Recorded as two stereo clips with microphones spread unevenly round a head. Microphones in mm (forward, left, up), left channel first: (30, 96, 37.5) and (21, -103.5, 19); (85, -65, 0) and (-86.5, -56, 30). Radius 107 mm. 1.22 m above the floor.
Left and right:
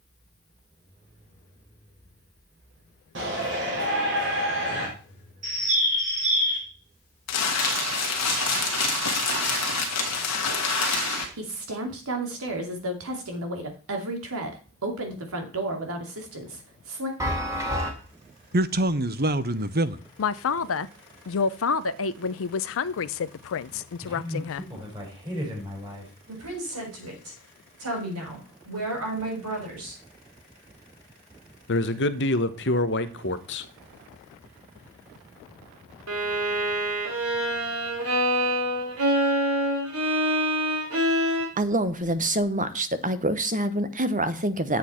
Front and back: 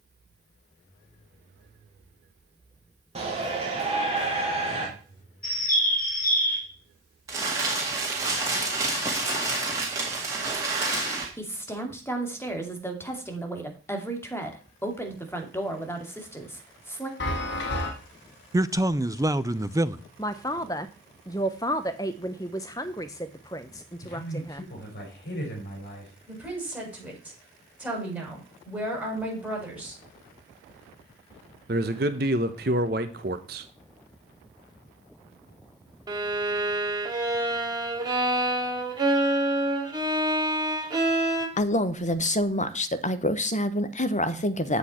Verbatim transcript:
He stamped down the stairs as though testing the weight of every tread, opened the front door without assistance, slammed... Your tongue is loud in the villa. My father, your father ate when he was hungry, said the prince, interrupting her. What have I hated in my life? The prince said to it, tell me now, where are my brothers? There is a good deal of pure white quartz. I long for them so much that I grow sad whenever I think of them.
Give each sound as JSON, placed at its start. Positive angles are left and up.
{"t": 3.1, "sound": "a shout", "azimuth_deg": -130, "distance_m": 4.5}
{"t": 5.4, "sound": "a bird", "azimuth_deg": -40, "distance_m": 3.5}
{"t": 7.3, "sound": "crumpling", "azimuth_deg": 100, "distance_m": 1.6}
{"t": 11.4, "sound": "a woman speaking", "azimuth_deg": -80, "distance_m": 2.5}
{"t": 17.2, "sound": "a chime", "azimuth_deg": -15, "distance_m": 2.0}
{"t": 18.5, "sound": "a man speaking", "azimuth_deg": -105, "distance_m": 0.6}
{"t": 20.2, "sound": "a man speaking", "azimuth_deg": 70, "distance_m": 0.6}
{"t": 24.0, "sound": "a man speaking", "azimuth_deg": -25, "distance_m": 5.0}
{"t": 26.3, "sound": "a woman speaking", "azimuth_deg": -100, "distance_m": 6.0}
{"t": 31.7, "sound": "a man speaking", "azimuth_deg": 125, "distance_m": 0.8}
{"t": 36.1, "sound": "a violin", "azimuth_deg": -115, "distance_m": 2.5}
{"t": 41.6, "sound": "a man speaking", "azimuth_deg": -45, "distance_m": 0.9}